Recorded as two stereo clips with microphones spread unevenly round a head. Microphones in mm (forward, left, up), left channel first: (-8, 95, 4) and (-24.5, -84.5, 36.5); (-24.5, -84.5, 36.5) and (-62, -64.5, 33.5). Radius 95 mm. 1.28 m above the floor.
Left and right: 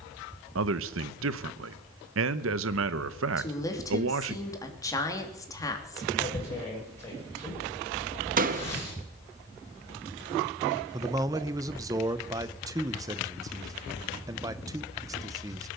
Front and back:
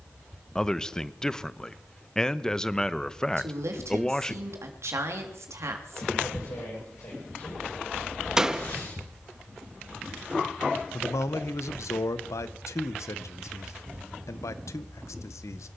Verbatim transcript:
Others think differently. And as a matter of To fact, lift a him washing seemed a giant's task. Okay, thank you. For the moment, he was absorbed by two eccentricities and by two ecstasies.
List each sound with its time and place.
0.6 s a man speaking: 105° right, 0.9 m
3.4 s a woman speaking: 155° left, 3 m
6.2 s tearing paper: 10° left, 6 m
8.4 s a door slam: 130° right, 1.0 m
10.9 s a man speaking: 20° right, 0.7 m